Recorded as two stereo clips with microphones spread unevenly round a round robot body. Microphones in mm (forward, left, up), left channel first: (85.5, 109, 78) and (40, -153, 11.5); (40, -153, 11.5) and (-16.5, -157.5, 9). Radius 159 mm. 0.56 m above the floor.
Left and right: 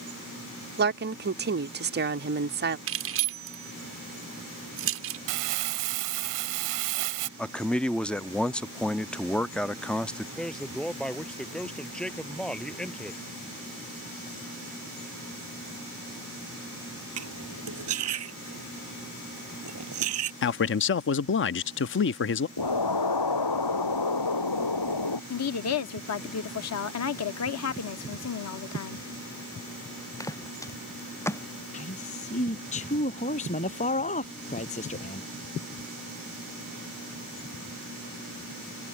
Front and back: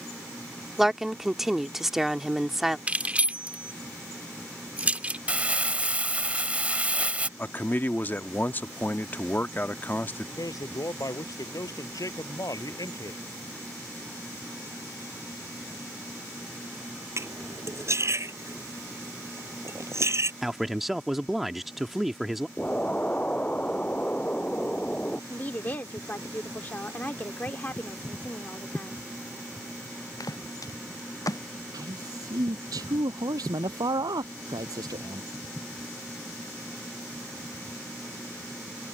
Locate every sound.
0.8 s a woman speaking: 95° right
2.9 s keys jangling: 110° right
5.3 s crumpling: 105° right
7.4 s a man speaking: 25° right
10.4 s a man speaking: 5° right
17.2 s cutlery clinking: 140° right
20.4 s a man speaking: 100° left
22.6 s an explosion: 90° left
25.3 s a woman speaking: 60° left
30.2 s footsteps: 5° left; by 31.4 s straight ahead
31.7 s a man speaking: 150° left